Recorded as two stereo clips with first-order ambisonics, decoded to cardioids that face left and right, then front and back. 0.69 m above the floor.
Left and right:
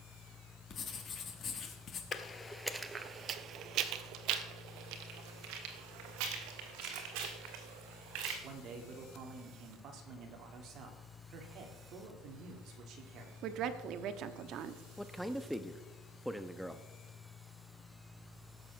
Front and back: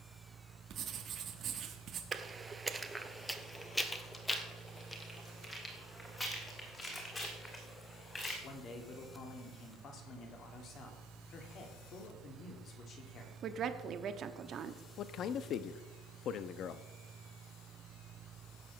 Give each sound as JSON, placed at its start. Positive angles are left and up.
{"t": 0.7, "sound": "writing", "azimuth_deg": 135, "distance_m": 1.3}
{"t": 2.1, "sound": "footsteps", "azimuth_deg": 120, "distance_m": 0.7}
{"t": 8.4, "sound": "a man speaking", "azimuth_deg": -50, "distance_m": 2.0}
{"t": 13.4, "sound": "a woman speaking", "azimuth_deg": -130, "distance_m": 0.9}
{"t": 15.0, "sound": "a man speaking", "azimuth_deg": 0, "distance_m": 0.5}